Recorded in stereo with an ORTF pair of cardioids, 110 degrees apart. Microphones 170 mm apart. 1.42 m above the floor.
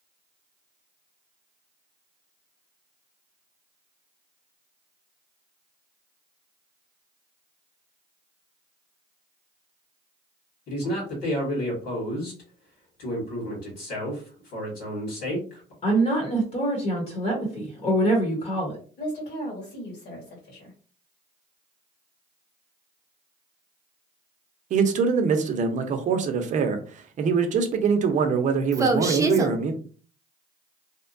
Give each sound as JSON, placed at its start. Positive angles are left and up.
{"t": 10.7, "sound": "a man speaking", "azimuth_deg": 70, "distance_m": 1.6}
{"t": 15.8, "sound": "a woman speaking", "azimuth_deg": 40, "distance_m": 1.1}
{"t": 19.0, "sound": "a woman speaking", "azimuth_deg": 70, "distance_m": 1.5}
{"t": 24.7, "sound": "a man speaking", "azimuth_deg": -45, "distance_m": 0.6}
{"t": 28.7, "sound": "a woman speaking", "azimuth_deg": -20, "distance_m": 0.7}